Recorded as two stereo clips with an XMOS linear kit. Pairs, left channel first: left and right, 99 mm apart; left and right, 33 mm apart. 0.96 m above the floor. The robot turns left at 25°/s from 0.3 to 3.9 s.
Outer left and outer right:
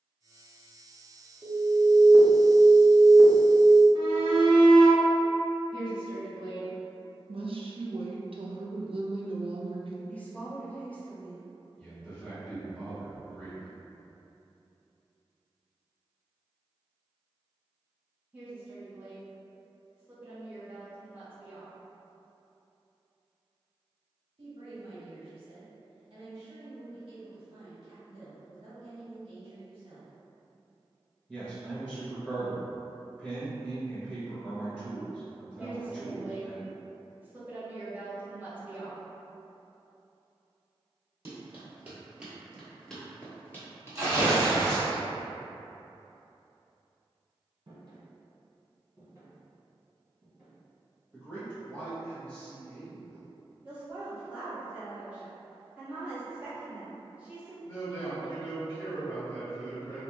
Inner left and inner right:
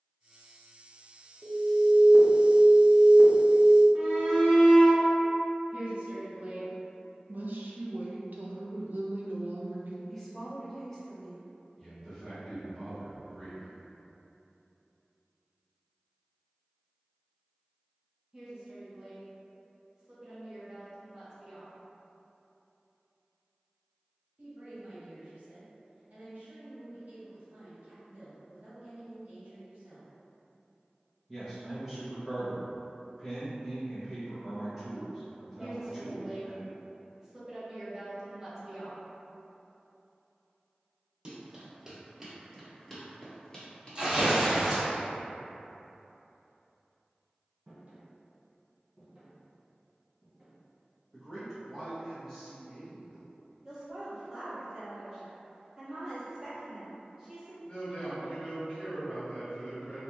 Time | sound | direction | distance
1.4 | an alarm | 150° right | 1.2 m
4.0 | a shout | 60° right (ahead or behind) | 1.3 m
5.7 | a woman speaking | 50° right (ahead or behind) | 1.2 m
7.3 | a woman speaking | 65° right (ahead or behind) | 0.5 m
10.1 | a woman speaking | 15° left (ahead or behind) | 0.8 m
11.8 | a man speaking | 15° left (ahead or behind) | 1.8 m
18.3 | a woman speaking | 20° right (ahead or behind) | 0.9 m
24.4 | a woman speaking | 65° right (ahead or behind) | 1.5 m
31.3 | a man speaking | 10° right (ahead or behind) | 0.7 m
35.6 | a woman speaking | 20° right (ahead or behind) | 1.0 m
41.2 | running footsteps | 25° right (ahead or behind) | 1.6 m
44.0 | tearing paper | 30° right (ahead or behind) | 1.1 m
47.7 | footsteps | 50° right (ahead or behind) | 1.8 m
51.1 | a man speaking | 5° left (ahead or behind) | 0.7 m
53.6 | a woman speaking | 15° right (ahead or behind) | 1.7 m
57.6 | a man speaking | 45° left (ahead or behind) | 1.1 m